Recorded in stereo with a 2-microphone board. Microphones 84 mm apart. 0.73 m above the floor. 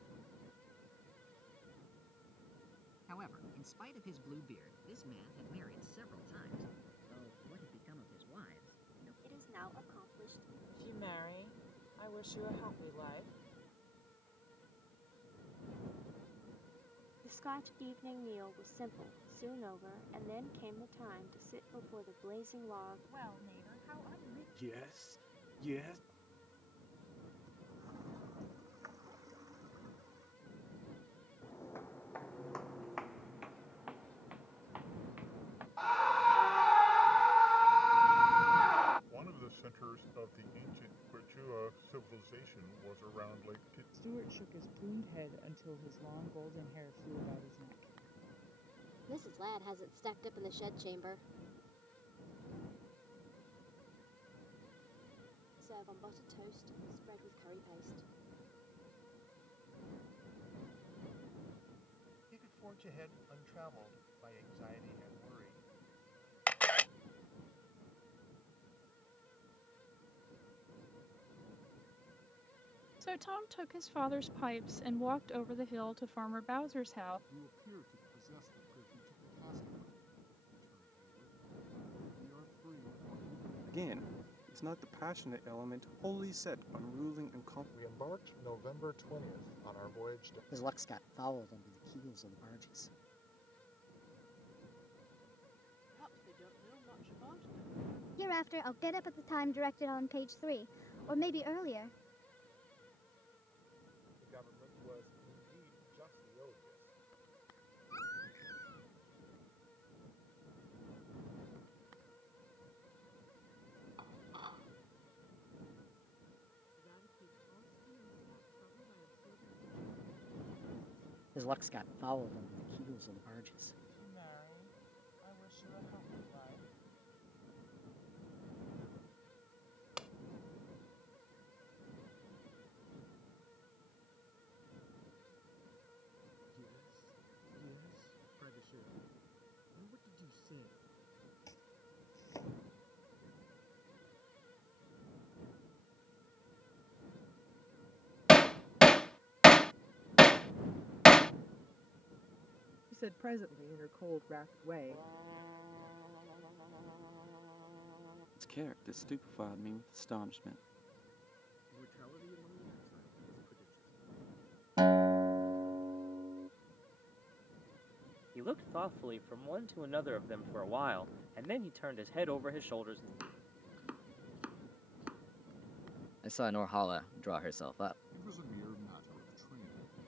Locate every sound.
3.1 s a man speaking: 5° left (ahead or behind); by 9.1 s 20° right (ahead or behind)
9.2 s a woman speaking: 25° right (ahead or behind)
10.7 s a woman speaking: 70° left (ahead or behind)
17.2 s a woman speaking: 25° right (ahead or behind)
23.1 s a woman speaking: 30° right (ahead or behind)
24.6 s a man speaking: centre (ahead or behind)
26.1 s a toilet flushing: 45° right (ahead or behind)
31.4 s footsteps: 40° left (ahead or behind); by 35.7 s 20° right (ahead or behind)
35.8 s a scream: 5° left (ahead or behind)
39.1 s a man speaking: 35° right (ahead or behind)
43.9 s a woman speaking: 40° right (ahead or behind)
49.1 s a woman speaking: 60° right (ahead or behind)
55.6 s a woman speaking: 55° right (ahead or behind)
62.3 s a man speaking: 10° right (ahead or behind)
66.5 s a camera shutter: 20° left (ahead or behind)
73.0 s a woman speaking: 5° right (ahead or behind)
77.3 s a man speaking: 45° right (ahead or behind)
83.7 s a man speaking: 45° right (ahead or behind)
87.7 s a man speaking: 65° left (ahead or behind)
90.5 s a man speaking: 45° left (ahead or behind)
95.9 s a woman speaking: 5° right (ahead or behind)
98.2 s a woman speaking: 40° left (ahead or behind)
104.2 s a man speaking: 25° right (ahead or behind)
107.9 s a baby crying: 40° left (ahead or behind)
114.0 s dishes clattering: 80° right
116.8 s a woman speaking: 70° left (ahead or behind)
121.3 s a man speaking: 25° right (ahead or behind)
123.8 s a woman speaking: 70° left (ahead or behind)
130.0 s a clap: 10° right (ahead or behind)
136.5 s a man speaking: 65° right (ahead or behind)
141.5 s chopping: 40° left (ahead or behind)
148.3 s hammering: 10° left (ahead or behind)
152.9 s a woman speaking: 30° right (ahead or behind)
154.9 s a trumpet: 65° right (ahead or behind)
158.4 s a man speaking: 10° left (ahead or behind)
161.7 s a man speaking: 35° left (ahead or behind)
164.8 s a guitar: 60° right (ahead or behind)
168.3 s a man speaking: 25° right (ahead or behind)
173.2 s chopping: 15° right (ahead or behind)
176.2 s a man speaking: 10° left (ahead or behind)
178.1 s a man speaking: 50° right (ahead or behind)